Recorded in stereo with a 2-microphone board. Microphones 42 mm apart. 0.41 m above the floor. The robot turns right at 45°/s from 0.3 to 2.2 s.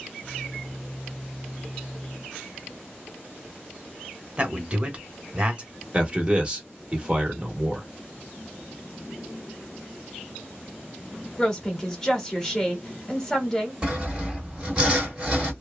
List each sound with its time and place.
4.4 s a man speaking: 30° right (ahead or behind), 1.2 m
5.9 s a man speaking: 25° right (ahead or behind), 0.9 m
11.4 s a woman speaking: 10° left (ahead or behind), 1.1 m
13.8 s sawing: 25° right (ahead or behind), 1.3 m